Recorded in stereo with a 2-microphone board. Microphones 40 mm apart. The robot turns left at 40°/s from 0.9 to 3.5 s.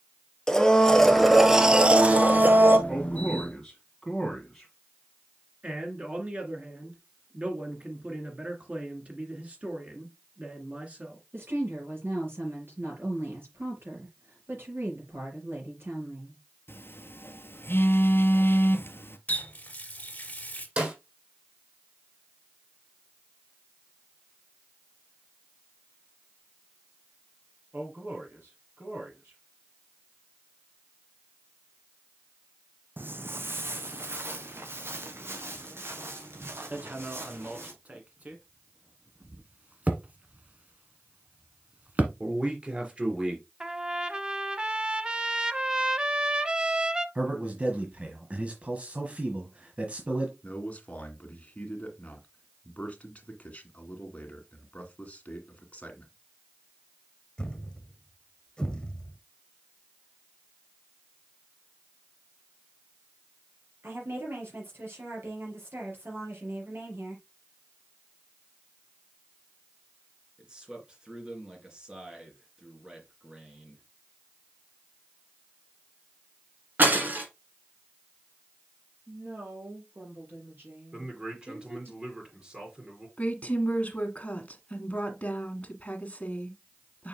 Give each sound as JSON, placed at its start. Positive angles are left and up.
{"t": 0.5, "sound": "a blender", "azimuth_deg": 15, "distance_m": 1.0}
{"t": 2.9, "sound": "a man speaking", "side_deg": -20, "distance_m": 2.0}
{"t": 5.6, "sound": "a man speaking", "side_deg": -35, "distance_m": 2.5}
{"t": 11.3, "sound": "a woman speaking", "side_deg": -70, "distance_m": 5.0}
{"t": 16.7, "sound": "a phone buzzing", "side_deg": 65, "distance_m": 0.8}
{"t": 19.3, "sound": "a running tap", "side_deg": 35, "distance_m": 2.5}
{"t": 20.8, "sound": "a snare drum", "side_deg": -35, "distance_m": 4.0}
{"t": 27.7, "sound": "a man speaking", "side_deg": -65, "distance_m": 3.5}
{"t": 33.0, "sound": "footsteps", "side_deg": -60, "distance_m": 0.5}
{"t": 36.7, "sound": "hammering", "side_deg": -40, "distance_m": 1.3}
{"t": 42.2, "sound": "a man speaking", "side_deg": -30, "distance_m": 3.0}
{"t": 43.6, "sound": "a trumpet", "side_deg": -20, "distance_m": 0.7}
{"t": 47.1, "sound": "a man speaking", "side_deg": -35, "distance_m": 1.4}
{"t": 50.4, "sound": "a man speaking", "side_deg": 35, "distance_m": 2.0}
{"t": 57.4, "sound": "a thud", "side_deg": 20, "distance_m": 1.1}
{"t": 63.8, "sound": "a woman speaking", "side_deg": -75, "distance_m": 4.0}
{"t": 70.4, "sound": "a man speaking", "side_deg": -25, "distance_m": 3.0}
{"t": 76.8, "sound": "breaking glass", "side_deg": -50, "distance_m": 1.7}
{"t": 79.1, "sound": "a woman speaking", "side_deg": -60, "distance_m": 4.5}
{"t": 80.9, "sound": "a man speaking", "side_deg": -25, "distance_m": 4.0}
{"t": 83.2, "sound": "a woman speaking", "side_deg": 35, "distance_m": 1.6}